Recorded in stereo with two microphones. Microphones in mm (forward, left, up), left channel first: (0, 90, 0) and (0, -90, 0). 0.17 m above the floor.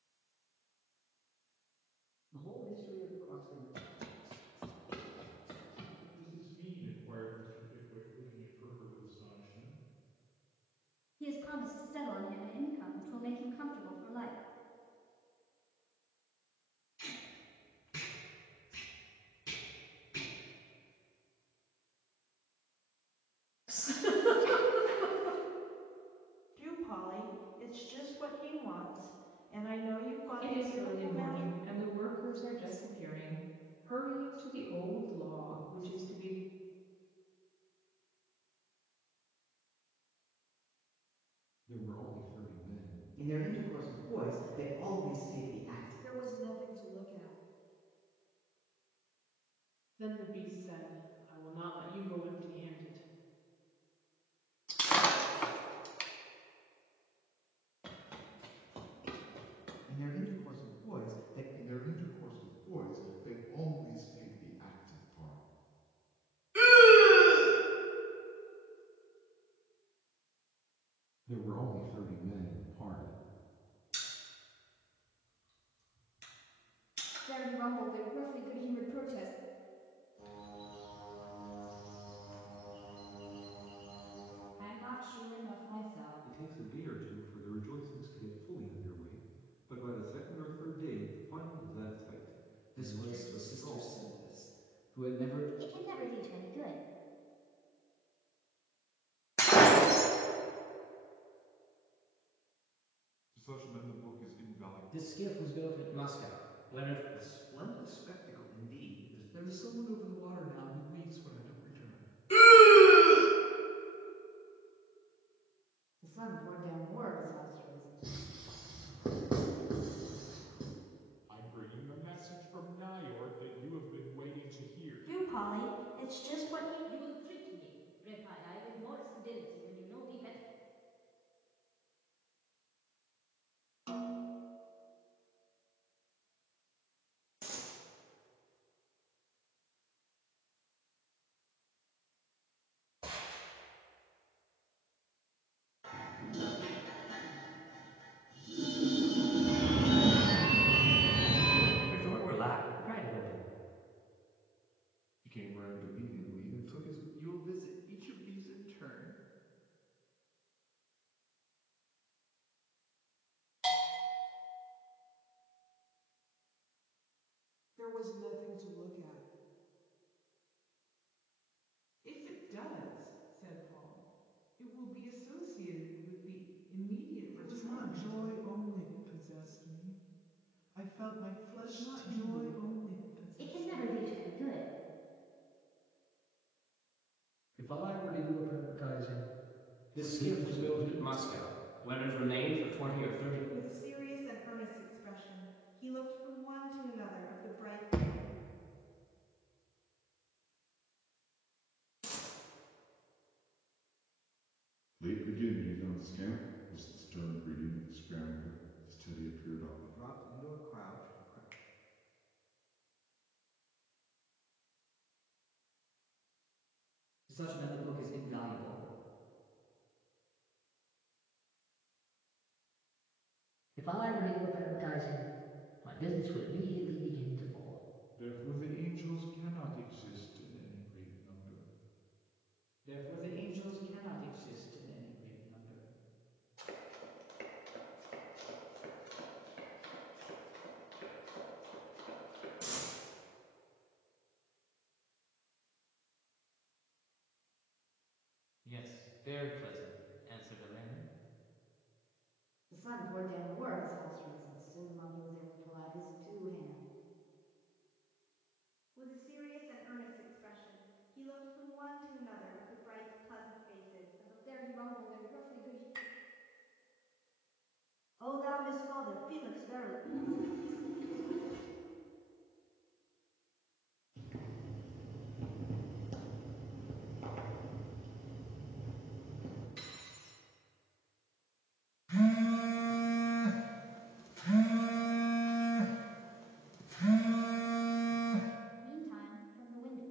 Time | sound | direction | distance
2.3 | a man speaking | 15° right (ahead or behind) | 1.3 m
3.8 | footsteps | 85° right | 0.9 m
6.0 | a man speaking | 45° right (ahead or behind) | 2 m
11.2 | a woman speaking | 10° left (ahead or behind) | 1.5 m
17.0 | tape being pulled | 20° left (ahead or behind) | 1.5 m
23.7 | a giggle | 5° right (ahead or behind) | 2 m
26.6 | a woman speaking | 5° left (ahead or behind) | 1.6 m
30.4 | a woman speaking | 55° right (ahead or behind) | 2 m
41.7 | a man speaking | 25° left (ahead or behind) | 1.7 m
43.2 | a man speaking | 25° right (ahead or behind) | 2 m
46.0 | a woman speaking | 5° left (ahead or behind) | 1.5 m
50.0 | a woman speaking | 45° right (ahead or behind) | 2 m
54.7 | breaking glass | 10° left (ahead or behind) | 0.6 m
57.8 | footsteps | 5° right (ahead or behind) | 1.9 m
59.9 | a man speaking | 25° left (ahead or behind) | 1.1 m
61.5 | a man speaking | 35° left (ahead or behind) | 1.7 m
66.5 | a scream | 10° right (ahead or behind) | 1.7 m
71.3 | a man speaking | 10° right (ahead or behind) | 1.2 m
73.9 | a pop | 75° right (ahead or behind) | 1.5 m
77.3 | a woman speaking | 20° left (ahead or behind) | 1.4 m
80.2 | a bird | 55° right (ahead or behind) | 1.3 m
84.6 | a woman speaking | 25° right (ahead or behind) | 1.4 m
86.2 | a man speaking | 20° left (ahead or behind) | 1.8 m
92.8 | a man speaking | 25° left (ahead or behind) | 1.3 m
95.6 | a woman speaking | 20° right (ahead or behind) | 1.1 m
99.4 | breaking glass | 15° left (ahead or behind) | 1.3 m
103.4 | a man speaking | 5° left (ahead or behind) | 1.1 m
104.9 | a man speaking | 45° left (ahead or behind) | 1.7 m
107.1 | a man speaking | 5° left (ahead or behind) | 1.8 m
109.3 | a woman speaking | 25° right (ahead or behind) | 1.8 m
112.3 | a scream | 35° left (ahead or behind) | 1.4 m
116.0 | a woman speaking | 30° right (ahead or behind) | 1.7 m
118.0 | writing | 25° right (ahead or behind) | 1.7 m
121.3 | a man speaking | 25° right (ahead or behind) | 1.2 m
125.1 | a woman speaking | 20° left (ahead or behind) | 1.1 m
126.9 | a woman speaking | 10° right (ahead or behind) | 1.5 m
133.9 | a snare drum | 35° right (ahead or behind) | 0.8 m
137.4 | a dropped coin | 60° right (ahead or behind) | 1.3 m
143.0 | a gunshot | 30° right (ahead or behind) | 1.3 m
145.8 | dishes clattering | 35° right (ahead or behind) | 1.4 m
149.4 | a phone ringing | 25° right (ahead or behind) | 1.2 m
151.8 | a man speaking | 15° left (ahead or behind) | 1.1 m
155.2 | a man speaking | 5° left (ahead or behind) | 1.1 m
157.2 | a man speaking | 10° right (ahead or behind) | 1.2 m
163.6 | a bell | 5° right (ahead or behind) | 1.9 m
167.8 | a woman speaking | 20° right (ahead or behind) | 1.0 m
172.0 | a woman speaking | 15° left (ahead or behind) | 1.3 m
177.3 | a woman speaking | 20° right (ahead or behind) | 1.2 m
181.5 | a woman speaking | 15° left (ahead or behind) | 1.2 m
183.4 | a woman speaking | 10° left (ahead or behind) | 2 m
187.6 | a man speaking | 20° left (ahead or behind) | 1.6 m
189.9 | a man speaking | 25° left (ahead or behind) | 1.4 m
193.5 | a woman speaking | 40° left (ahead or behind) | 1.7 m
197.9 | a thud | 25° left (ahead or behind) | 0.7 m
202.0 | a dropped coin | 45° left (ahead or behind) | 0.9 m
205.0 | a man speaking | 45° left (ahead or behind) | 1.8 m
209.8 | a man speaking | 25° left (ahead or behind) | 1.2 m
211.5 | a finger snap | 10° right (ahead or behind) | 0.8 m
217.3 | a man speaking | 50° right (ahead or behind) | 2 m
223.8 | a man speaking | 15° left (ahead or behind) | 1.1 m
228.2 | a man speaking | 35° left (ahead or behind) | 1.4 m
232.8 | a man speaking | 40° right (ahead or behind) | 1.9 m
236.6 | running footsteps | 55° right (ahead or behind) | 1.5 m
242.6 | a dropped coin | 85° right | 2.0 m
248.7 | a man speaking | 20° left (ahead or behind) | 1.1 m
252.7 | a woman speaking | 35° right (ahead or behind) | 1.6 m
259.0 | a woman speaking | 5° right (ahead or behind) | 2 m
264.4 | a woman speaking | 20° left (ahead or behind) | 1.6 m
265.9 | tapping | 25° right (ahead or behind) | 0.7 m
268.2 | a woman speaking | 5° left (ahead or behind) | 1.5 m
270.1 | a splash | 10° left (ahead or behind) | 1.9 m
274.2 | boiling | 50° right (ahead or behind) | 1.3 m
279.8 | cutlery clinking | 65° right (ahead or behind) | 1.9 m
282.1 | a phone buzzing | 15° left (ahead or behind) | 1.0 m
288.8 | a woman speaking | 5° right (ahead or behind) | 1.5 m